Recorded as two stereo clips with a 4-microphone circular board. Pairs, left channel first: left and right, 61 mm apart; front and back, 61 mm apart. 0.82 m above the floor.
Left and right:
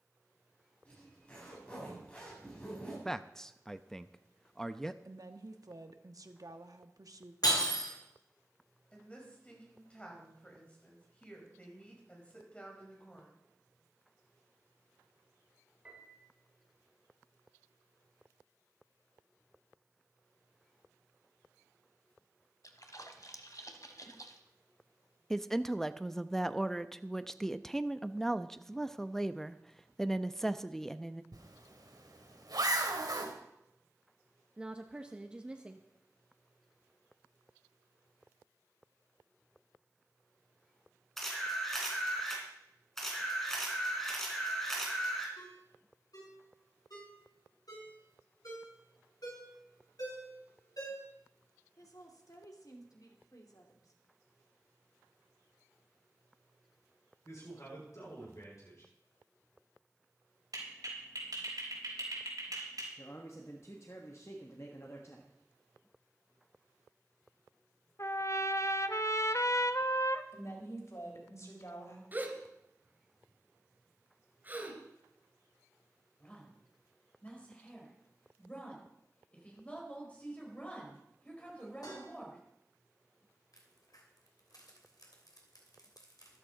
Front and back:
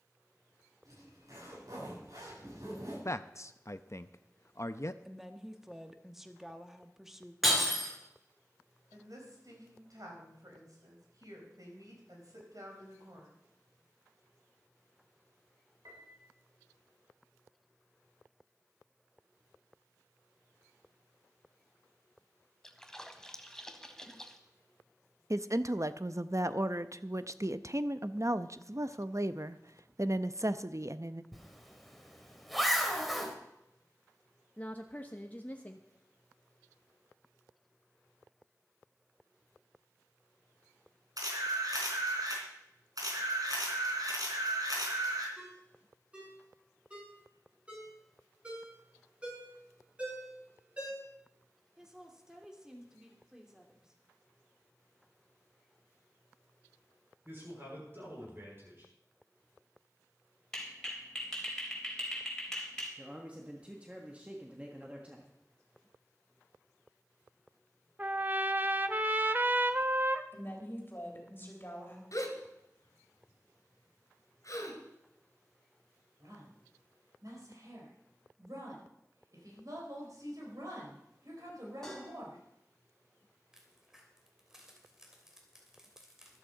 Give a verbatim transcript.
Facts, I think, are yet... And then he fled, and Sir Galahad pursued him. In this stinking tavern, for instance, here they meet and sit down in the corner. His intellect was of that order to which the attainment of knowledge is less a labor than a necessity and an... Not a personage is missing. His whole study seems to be to please others. This will have a double advantage. Your armies have been too terribly shaken to make another attack. And then he fled, and Sir Galahad... Run. Master Hare, run. If you love old Caesar, run. Here comes a rebel war.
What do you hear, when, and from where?
0.8 s a zipper: 160° left, 7 m
3.0 s a man speaking: 10° left, 0.5 m
5.0 s a woman speaking: 95° right, 1.2 m
7.4 s breaking glass: 90° left, 3.5 m
8.9 s a woman speaking: 160° left, 4 m
15.8 s a piano: 165° right, 3.5 m
22.6 s a splash: 80° left, 1.2 m
25.3 s a woman speaking: 175° left, 0.6 m
31.3 s a zipper: 90° right, 1.8 m
34.6 s a woman speaking: 35° right, 0.9 m
41.2 s a camera shutter: 175° left, 4 m
45.4 s a ringtone: 110° left, 6.5 m
51.8 s a woman speaking: 100° left, 3 m
57.2 s a man speaking: 130° left, 10 m
60.5 s a clap: 85° right, 4 m
63.0 s a man speaking: 115° left, 1.4 m
68.0 s a trumpet: 125° left, 0.7 m
70.3 s a woman speaking: 55° left, 4 m
72.1 s a gasp: 30° right, 2.5 m
76.2 s a woman speaking: 160° left, 5 m
81.8 s dishes clattering: 80° left, 4.5 m
83.5 s a crack: 95° left, 3 m